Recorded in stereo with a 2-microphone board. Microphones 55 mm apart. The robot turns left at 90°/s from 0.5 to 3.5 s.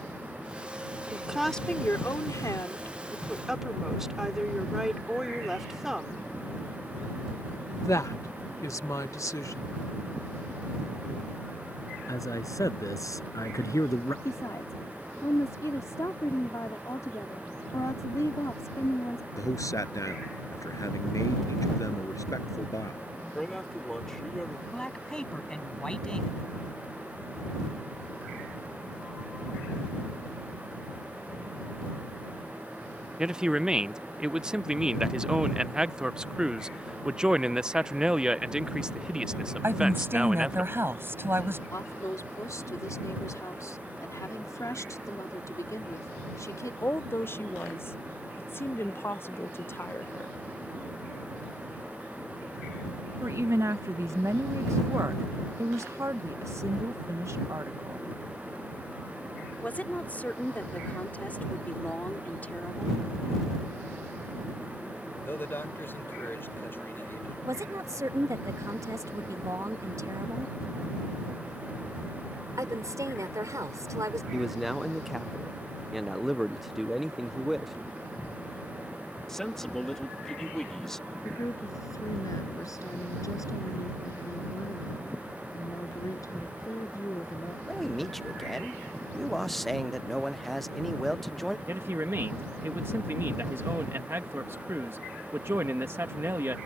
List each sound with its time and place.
1.1 s a woman speaking: 150° right; by 6.3 s 5° right
7.8 s a woman speaking: 70° left (ahead or behind)
12.1 s a man speaking: 85° left
14.2 s a woman speaking: 75° left (ahead or behind)
19.4 s a man speaking: 80° left
23.3 s a man speaking: 10° left (ahead or behind)
24.7 s a man speaking: 15° left (ahead or behind)
33.2 s a man speaking: 15° right (ahead or behind)
39.6 s a woman speaking: 45° right (ahead or behind)
41.7 s a woman speaking: 70° left (ahead or behind)
46.8 s a woman speaking: 45° left (ahead or behind)
53.2 s a woman speaking: 60° right (ahead or behind)
59.6 s a woman speaking: 30° left (ahead or behind)
65.2 s a man speaking: 45° left (ahead or behind)
67.5 s a woman speaking: 70° right (ahead or behind)
72.6 s a woman speaking: 80° right
74.3 s a man speaking: 5° right (ahead or behind)
79.3 s a man speaking: 5° left (ahead or behind)
81.2 s a woman speaking: 85° left
87.7 s a man speaking: centre (ahead or behind)
91.7 s a man speaking: 45° right (ahead or behind)